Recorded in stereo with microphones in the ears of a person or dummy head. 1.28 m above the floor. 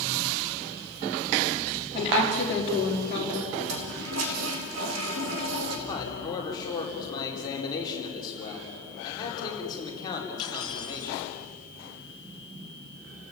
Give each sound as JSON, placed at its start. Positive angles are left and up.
{"t": 1.9, "sound": "a woman speaking", "side_deg": 35, "distance_m": 3.5}
{"t": 3.7, "sound": "a toilet flushing", "side_deg": -75, "distance_m": 3.0}
{"t": 5.9, "sound": "a man speaking", "side_deg": 25, "distance_m": 4.5}
{"t": 10.4, "sound": "cutlery clinking", "side_deg": 35, "distance_m": 9.5}